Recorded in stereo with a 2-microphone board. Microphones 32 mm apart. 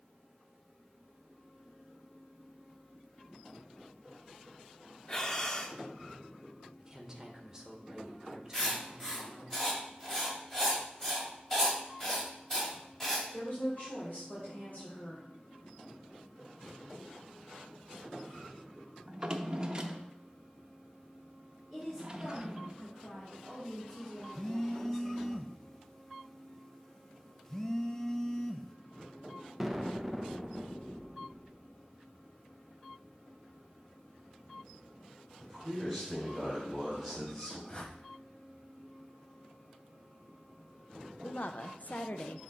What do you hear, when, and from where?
5.1 s breathing: 20° left (ahead or behind), 0.7 m
6.8 s a woman speaking: 15° right (ahead or behind), 1.3 m
8.5 s writing: 15° left (ahead or behind), 2 m
13.3 s a woman speaking: 45° left (ahead or behind), 3 m
19.1 s a drawer: 25° right (ahead or behind), 0.6 m
21.7 s a woman speaking: 15° left (ahead or behind), 2.5 m
24.3 s a phone buzzing: 15° left (ahead or behind), 0.5 m
29.6 s an explosion: 5° right (ahead or behind), 0.6 m
35.4 s a man speaking: centre (ahead or behind), 3 m
37.7 s a whoosh: 30° left (ahead or behind), 1.0 m
41.2 s a woman speaking: 60° left (ahead or behind), 0.5 m